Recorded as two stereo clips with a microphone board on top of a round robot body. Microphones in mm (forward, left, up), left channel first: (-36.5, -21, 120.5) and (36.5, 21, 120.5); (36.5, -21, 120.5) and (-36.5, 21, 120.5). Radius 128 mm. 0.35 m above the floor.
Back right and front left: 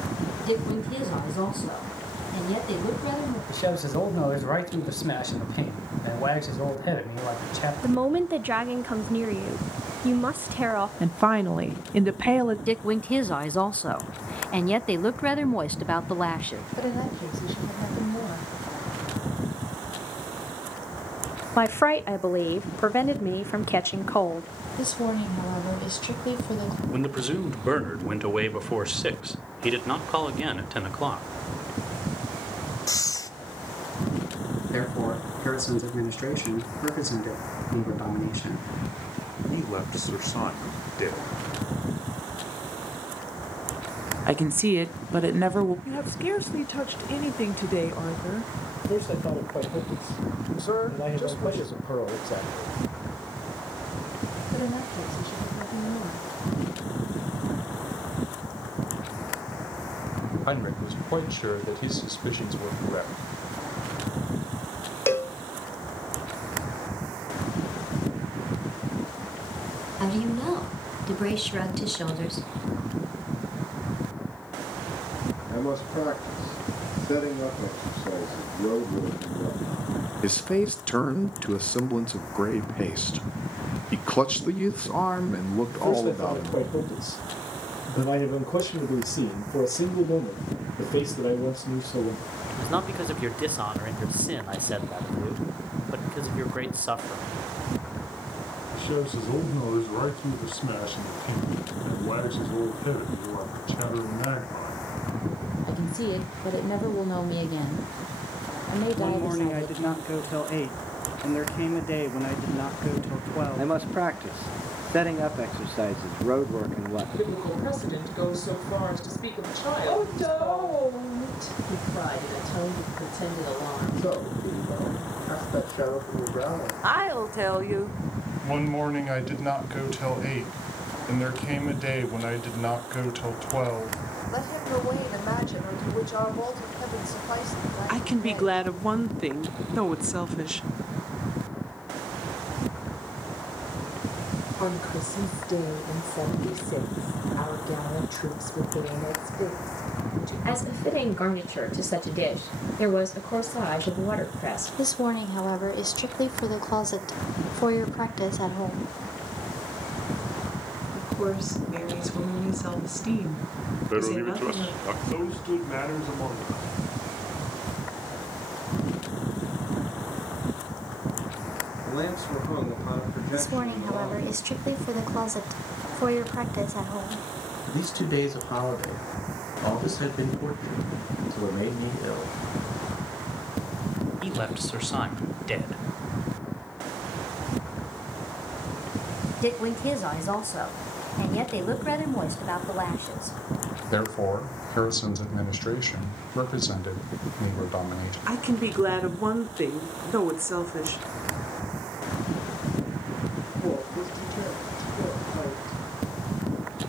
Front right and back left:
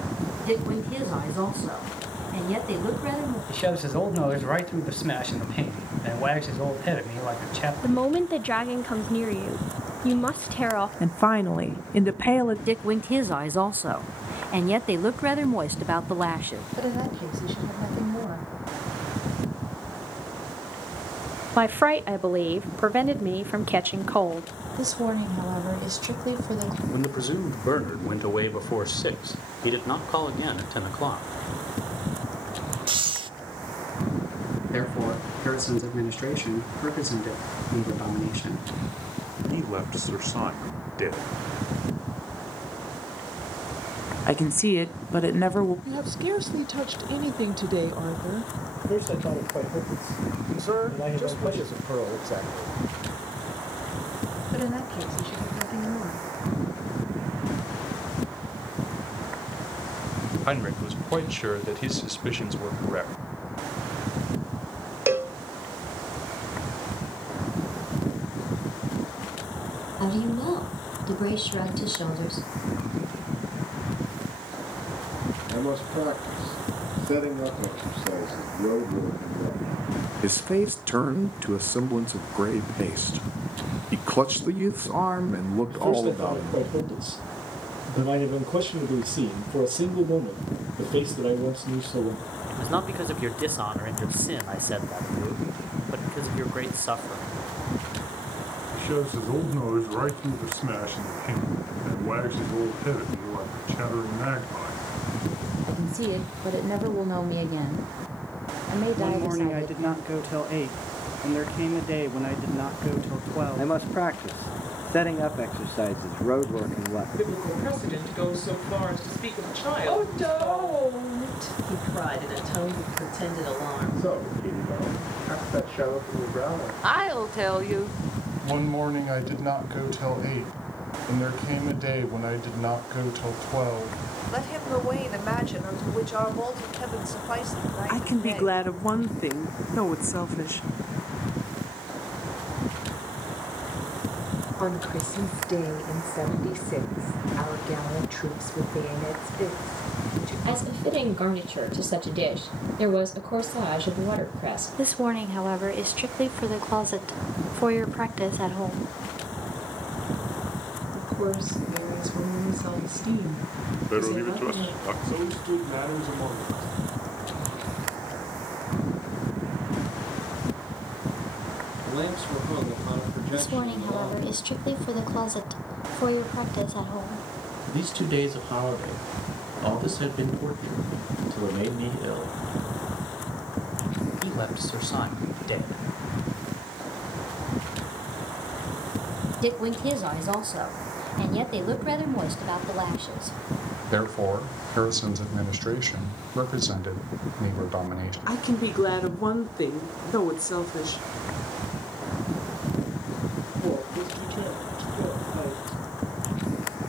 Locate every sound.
0.5 s a woman speaking: 140° right, 4.5 m
3.5 s a man speaking: 110° right, 3 m
7.8 s a woman speaking: 15° left, 0.8 m
11.0 s a woman speaking: 20° right, 0.8 m
12.7 s a woman speaking: 165° left, 0.8 m
16.8 s a woman speaking: 175° left, 3.5 m
21.6 s a woman speaking: 170° right, 0.9 m
24.8 s a woman speaking: 170° right, 2.5 m
26.9 s a man speaking: 50° right, 1.9 m
32.9 s breathing: 160° left, 1.0 m
34.7 s a man speaking: 90° right, 6.5 m
39.5 s a man speaking: 175° right, 1.9 m
44.3 s a woman speaking: 5° right, 1.0 m
45.9 s a woman speaking: 150° left, 1.3 m
48.8 s a man speaking: 90° right, 3 m
50.6 s a man speaking: 170° right, 2 m
54.5 s a woman speaking: 110° right, 5 m
60.5 s a man speaking: 125° right, 2 m
65.1 s a cowbell: straight behind, 0.6 m
70.0 s a woman speaking: 60° right, 4.5 m
75.5 s a man speaking: 165° left, 8 m
80.2 s a man speaking: 160° left, 1.2 m
85.7 s a man speaking: 165° left, 6.5 m
92.5 s a man speaking: 90° left, 1.7 m
98.7 s a man speaking: 145° right, 3.5 m
105.7 s a woman speaking: 170° right, 1.5 m
109.0 s a man speaking: 175° right, 1.4 m
113.6 s a man speaking: 10° right, 1.1 m
117.2 s a woman speaking: 100° right, 7 m
119.9 s a woman speaking: 110° right, 3.5 m
124.0 s a man speaking: 105° right, 5 m
126.8 s a woman speaking: 80° left, 1.3 m
128.4 s a man speaking: 120° left, 3.5 m
134.3 s a woman speaking: 115° right, 3 m
137.9 s a woman speaking: 45° right, 1.0 m
144.6 s a woman speaking: 110° right, 7 m
150.4 s a woman speaking: 155° left, 7 m
154.8 s a woman speaking: 145° right, 2 m
160.9 s a woman speaking: 120° left, 6 m
163.7 s a man speaking: 5° right, 1.4 m
165.0 s a man speaking: 135° left, 5 m
171.8 s a man speaking: 160° left, 5 m
173.3 s a woman speaking: 25° right, 1.7 m
177.7 s a man speaking: 165° left, 5 m
184.2 s a man speaking: 60° right, 3 m
189.4 s a woman speaking: 150° left, 3 m
193.9 s a man speaking: straight behind, 3 m
198.3 s a woman speaking: 20° right, 1.9 m
203.6 s a woman speaking: 160° left, 8.5 m